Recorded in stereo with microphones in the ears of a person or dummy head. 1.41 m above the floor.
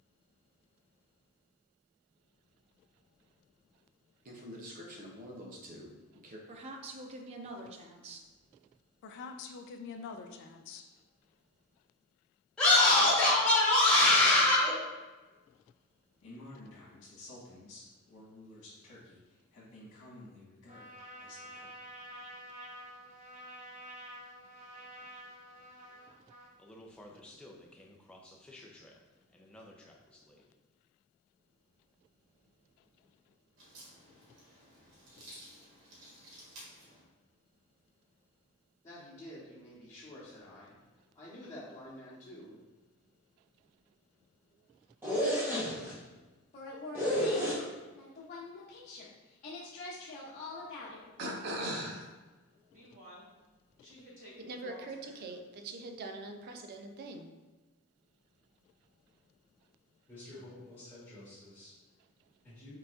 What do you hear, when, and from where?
4.2 s a man speaking: 45° right (ahead or behind), 0.8 m
6.5 s a woman speaking: 40° right (ahead or behind), 0.7 m
9.0 s a woman speaking: 65° left (ahead or behind), 0.5 m
12.6 s a scream: 5° left (ahead or behind), 1.7 m
16.2 s a man speaking: 75° left (ahead or behind), 1.4 m
20.7 s a trumpet: 40° right (ahead or behind), 0.8 m
26.6 s a man speaking: 5° left (ahead or behind), 0.6 m
33.6 s a crack: 70° right (ahead or behind), 2 m
38.8 s a man speaking: 20° left (ahead or behind), 1.1 m
45.0 s a zipper: 10° right (ahead or behind), 1.0 m
46.5 s a woman speaking: 50° left (ahead or behind), 0.9 m
51.2 s throat clearing: 65° right (ahead or behind), 0.8 m
52.7 s a woman speaking: 40° right (ahead or behind), 1.3 m
54.4 s a woman speaking: 55° right (ahead or behind), 0.6 m
60.1 s a man speaking: 10° left (ahead or behind), 1.9 m